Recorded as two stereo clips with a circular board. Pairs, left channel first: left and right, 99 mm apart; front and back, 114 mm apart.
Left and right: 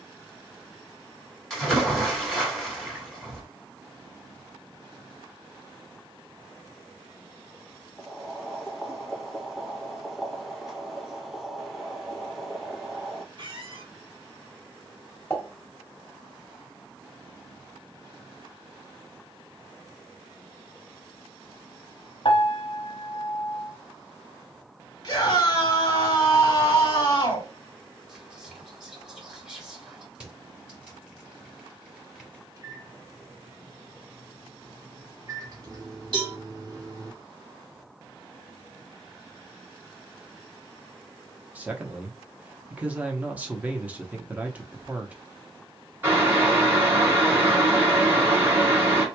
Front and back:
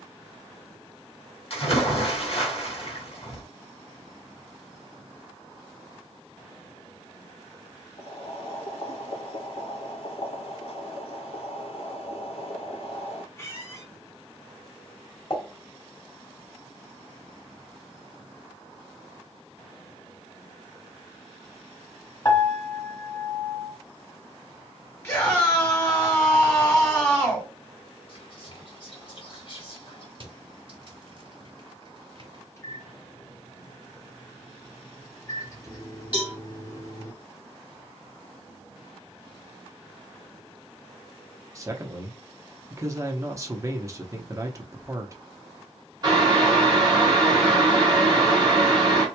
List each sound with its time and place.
1.5 s a splash: 5° left, 1.7 m
8.0 s boiling: straight ahead, 0.7 m
13.4 s a squeak: 65° right, 1.1 m
15.3 s a pop: 30° left, 1.6 m
22.2 s a piano: 55° left, 0.9 m
25.0 s a scream: 60° left, 1.7 m
28.1 s whispering: 10° right, 1.8 m
30.1 s crushing: 170° right, 1.6 m
32.6 s a microwave: 55° right, 1.1 m
36.1 s a cowbell: 110° right, 2.0 m
41.5 s a man speaking: 150° right, 0.7 m
46.0 s boiling: 150° right, 1.6 m